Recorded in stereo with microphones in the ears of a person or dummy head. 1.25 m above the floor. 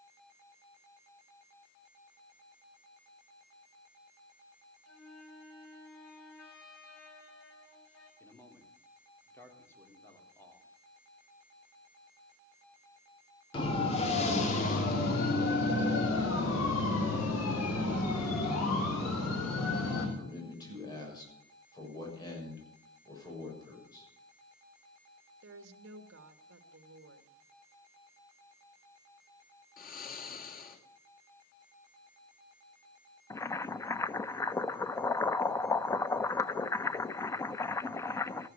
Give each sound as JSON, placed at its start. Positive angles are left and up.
{"t": 4.8, "sound": "a flute", "side_deg": 85, "distance_m": 8.0}
{"t": 8.2, "sound": "a man speaking", "side_deg": 10, "distance_m": 3.0}
{"t": 13.5, "sound": "a siren", "side_deg": 30, "distance_m": 4.0}
{"t": 20.2, "sound": "a man speaking", "side_deg": 20, "distance_m": 7.0}
{"t": 25.4, "sound": "a woman speaking", "side_deg": -65, "distance_m": 1.8}
{"t": 29.8, "sound": "snoring", "side_deg": 50, "distance_m": 1.9}
{"t": 33.3, "sound": "boiling", "side_deg": 15, "distance_m": 0.6}